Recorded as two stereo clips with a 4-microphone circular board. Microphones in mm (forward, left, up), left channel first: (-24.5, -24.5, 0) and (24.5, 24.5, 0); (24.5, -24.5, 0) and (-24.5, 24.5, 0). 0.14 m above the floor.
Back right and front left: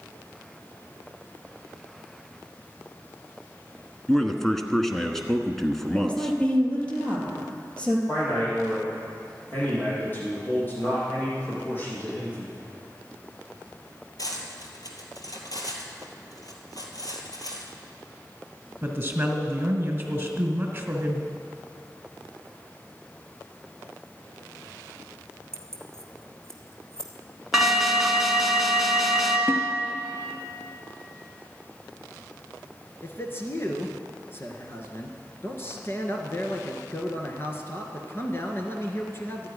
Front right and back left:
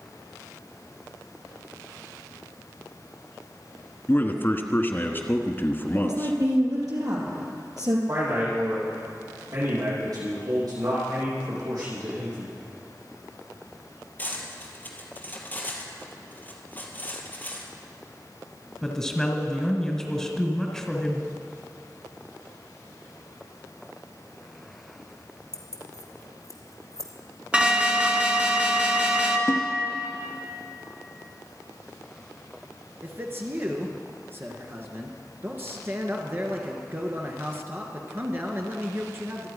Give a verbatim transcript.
You are the first person I have spoken to for months. It's like being lifted up. So finite or any magnitude holds not any proportion to infinite. But the smell of the onions was too much for him. If it's you, said her husband, don't stand up there like a goat on a housetop, but come down and let me hear what you have to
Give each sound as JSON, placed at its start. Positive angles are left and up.
{"t": 4.1, "sound": "a man speaking", "azimuth_deg": -55, "distance_m": 1.1}
{"t": 5.9, "sound": "a woman speaking", "azimuth_deg": 150, "distance_m": 4.0}
{"t": 8.1, "sound": "a man speaking", "azimuth_deg": 160, "distance_m": 6.5}
{"t": 14.2, "sound": "cutlery clinking", "azimuth_deg": -110, "distance_m": 2.0}
{"t": 18.8, "sound": "a woman speaking", "azimuth_deg": 30, "distance_m": 1.7}
{"t": 25.5, "sound": "keys jangling", "azimuth_deg": -55, "distance_m": 1.8}
{"t": 27.5, "sound": "an alarm", "azimuth_deg": 125, "distance_m": 1.9}
{"t": 29.5, "sound": "a snare drum", "azimuth_deg": -75, "distance_m": 1.8}
{"t": 33.0, "sound": "a man speaking", "azimuth_deg": 180, "distance_m": 1.7}